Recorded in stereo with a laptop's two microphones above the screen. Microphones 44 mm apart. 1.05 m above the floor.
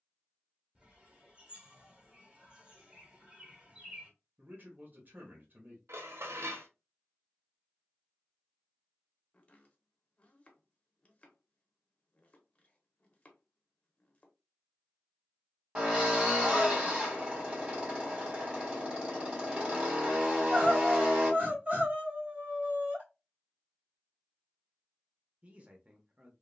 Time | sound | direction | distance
0.8 | a bird | 20° right (ahead or behind) | 0.8 m
4.4 | a man speaking | 45° right (ahead or behind) | 0.8 m
5.9 | dishes clattering | 70° right (ahead or behind) | 0.5 m
9.3 | chopping | 30° left (ahead or behind) | 0.6 m
15.8 | a drill | 25° right (ahead or behind) | 2 m
20.3 | crying | 40° right (ahead or behind) | 1.0 m
25.4 | a man speaking | 30° right (ahead or behind) | 0.5 m